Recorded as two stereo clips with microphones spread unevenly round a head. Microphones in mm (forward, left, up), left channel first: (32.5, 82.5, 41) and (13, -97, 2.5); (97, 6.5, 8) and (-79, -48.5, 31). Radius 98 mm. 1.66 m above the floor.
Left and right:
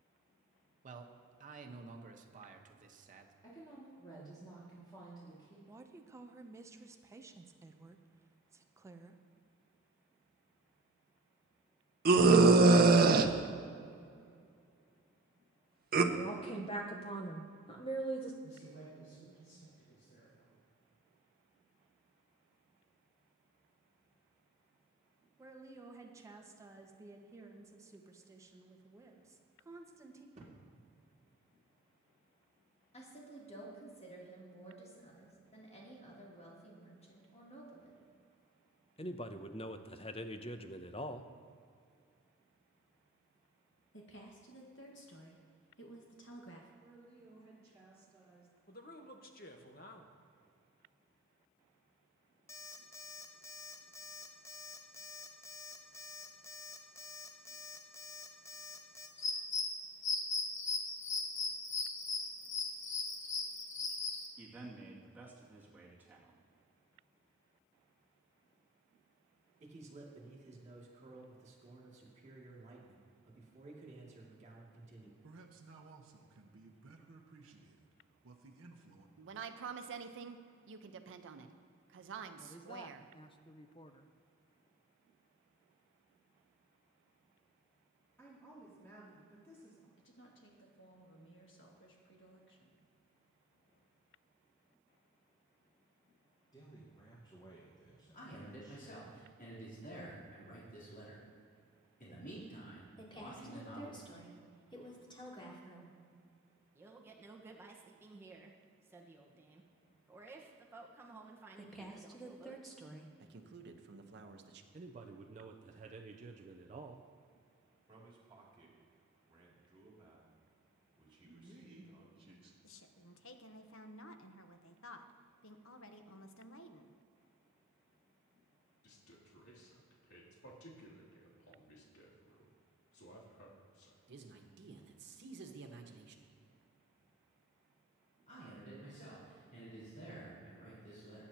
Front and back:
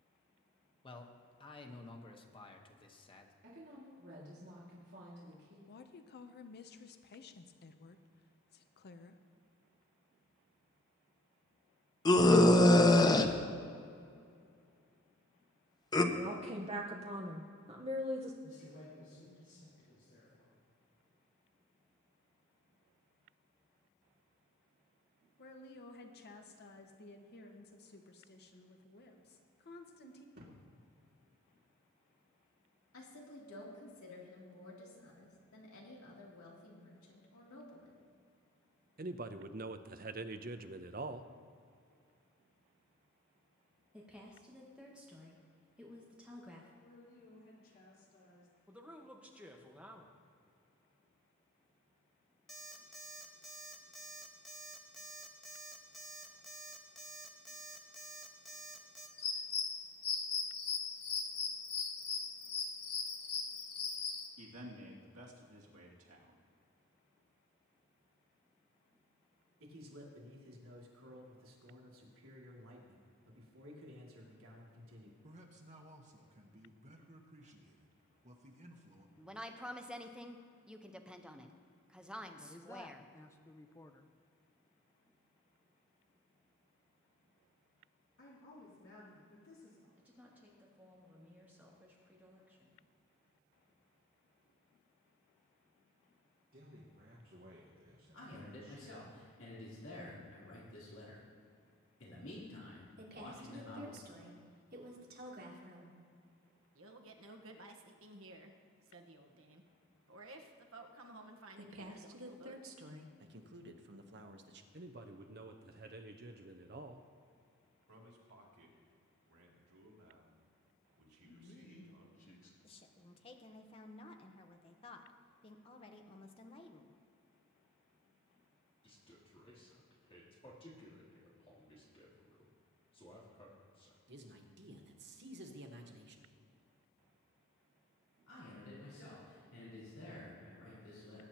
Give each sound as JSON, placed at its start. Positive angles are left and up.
{"t": 0.8, "sound": "a man speaking", "azimuth_deg": -45, "distance_m": 1.3}
{"t": 3.4, "sound": "a woman speaking", "azimuth_deg": 160, "distance_m": 2.5}
{"t": 5.7, "sound": "a woman speaking", "azimuth_deg": -20, "distance_m": 0.7}
{"t": 12.1, "sound": "a scream", "azimuth_deg": -55, "distance_m": 1.1}
{"t": 16.1, "sound": "a woman speaking", "azimuth_deg": 140, "distance_m": 1.0}
{"t": 18.4, "sound": "a man speaking", "azimuth_deg": 55, "distance_m": 5.5}
{"t": 25.4, "sound": "a woman speaking", "azimuth_deg": -20, "distance_m": 1.4}
{"t": 30.4, "sound": "a thud", "azimuth_deg": -155, "distance_m": 1.9}
{"t": 32.9, "sound": "a woman speaking", "azimuth_deg": 30, "distance_m": 3.0}
{"t": 39.0, "sound": "a man speaking", "azimuth_deg": 150, "distance_m": 0.6}
{"t": 43.9, "sound": "a woman speaking", "azimuth_deg": 115, "distance_m": 1.6}
{"t": 46.8, "sound": "a woman speaking", "azimuth_deg": -25, "distance_m": 5.0}
{"t": 48.7, "sound": "a man speaking", "azimuth_deg": 115, "distance_m": 1.2}
{"t": 52.5, "sound": "an alarm clock", "azimuth_deg": 120, "distance_m": 1.0}
{"t": 59.2, "sound": "a bird", "azimuth_deg": 60, "distance_m": 1.6}
{"t": 64.4, "sound": "a man speaking", "azimuth_deg": 180, "distance_m": 2.5}
{"t": 69.6, "sound": "a man speaking", "azimuth_deg": -150, "distance_m": 2.5}
{"t": 75.2, "sound": "a man speaking", "azimuth_deg": -120, "distance_m": 1.1}
{"t": 79.2, "sound": "a woman speaking", "azimuth_deg": -75, "distance_m": 1.0}
{"t": 82.4, "sound": "a man speaking", "azimuth_deg": 95, "distance_m": 0.7}
{"t": 88.2, "sound": "a woman speaking", "azimuth_deg": 5, "distance_m": 3.5}
{"t": 90.0, "sound": "a woman speaking", "azimuth_deg": 115, "distance_m": 2.5}
{"t": 96.5, "sound": "a man speaking", "azimuth_deg": 155, "distance_m": 1.5}
{"t": 98.1, "sound": "a man speaking", "azimuth_deg": 40, "distance_m": 3.5}
{"t": 103.0, "sound": "a woman speaking", "azimuth_deg": 155, "distance_m": 3.0}
{"t": 106.8, "sound": "a man speaking", "azimuth_deg": 180, "distance_m": 1.3}
{"t": 111.6, "sound": "a woman speaking", "azimuth_deg": 175, "distance_m": 1.5}
{"t": 113.2, "sound": "a man speaking", "azimuth_deg": -135, "distance_m": 1.1}
{"t": 114.7, "sound": "a man speaking", "azimuth_deg": -155, "distance_m": 0.6}
{"t": 117.9, "sound": "a man speaking", "azimuth_deg": -165, "distance_m": 3.0}
{"t": 121.2, "sound": "a man speaking", "azimuth_deg": -35, "distance_m": 1.9}
{"t": 122.6, "sound": "a woman speaking", "azimuth_deg": 85, "distance_m": 1.0}
{"t": 128.8, "sound": "a man speaking", "azimuth_deg": 85, "distance_m": 3.5}
{"t": 134.1, "sound": "a man speaking", "azimuth_deg": -135, "distance_m": 1.5}
{"t": 138.3, "sound": "a man speaking", "azimuth_deg": 35, "distance_m": 5.0}